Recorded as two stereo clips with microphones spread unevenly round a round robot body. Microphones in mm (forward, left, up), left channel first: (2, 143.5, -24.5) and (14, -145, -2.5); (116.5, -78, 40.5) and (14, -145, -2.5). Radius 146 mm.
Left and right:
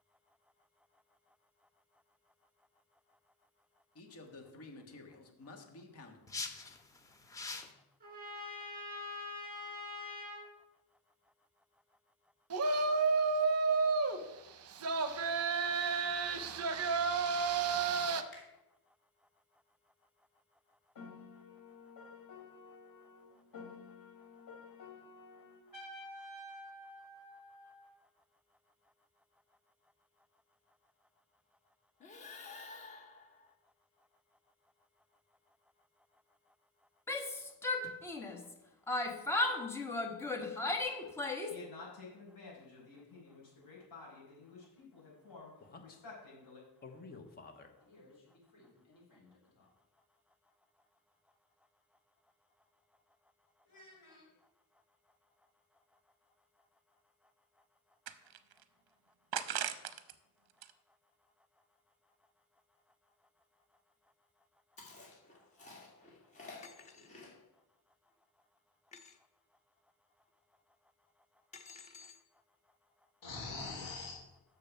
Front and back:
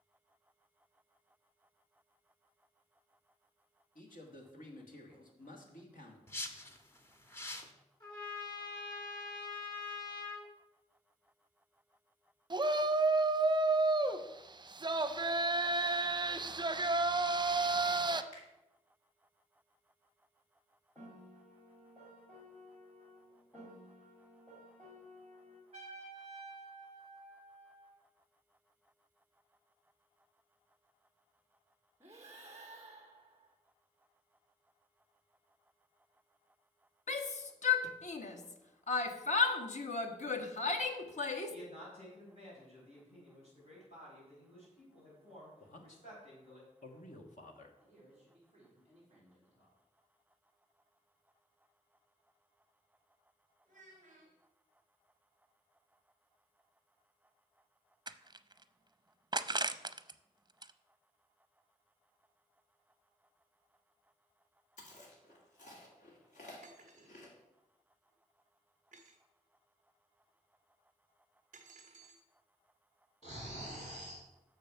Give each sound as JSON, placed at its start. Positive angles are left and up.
{"t": 4.0, "sound": "a man speaking", "azimuth_deg": 55, "distance_m": 1.4}
{"t": 6.3, "sound": "a whoosh", "azimuth_deg": 15, "distance_m": 0.7}
{"t": 8.0, "sound": "a trumpet", "azimuth_deg": -30, "distance_m": 2.0}
{"t": 12.5, "sound": "a shout", "azimuth_deg": -120, "distance_m": 0.6}
{"t": 18.3, "sound": "a finger snap", "azimuth_deg": 45, "distance_m": 2.5}
{"t": 20.9, "sound": "a piano", "azimuth_deg": 115, "distance_m": 2.0}
{"t": 25.7, "sound": "a trumpet", "azimuth_deg": 95, "distance_m": 5.5}
{"t": 32.0, "sound": "breathing", "azimuth_deg": 155, "distance_m": 0.7}
{"t": 37.1, "sound": "a shout", "azimuth_deg": 10, "distance_m": 1.2}
{"t": 41.5, "sound": "a man speaking", "azimuth_deg": 85, "distance_m": 5.0}
{"t": 45.6, "sound": "a man speaking", "azimuth_deg": 50, "distance_m": 1.0}
{"t": 47.8, "sound": "a man speaking", "azimuth_deg": 105, "distance_m": 3.5}
{"t": 53.6, "sound": "a child speaking", "azimuth_deg": 130, "distance_m": 2.5}
{"t": 58.1, "sound": "crushing", "azimuth_deg": -90, "distance_m": 0.6}
{"t": 64.8, "sound": "chewing", "azimuth_deg": 30, "distance_m": 2.0}
{"t": 66.6, "sound": "cutlery clinking", "azimuth_deg": 160, "distance_m": 0.6}
{"t": 73.2, "sound": "snoring", "azimuth_deg": 105, "distance_m": 3.5}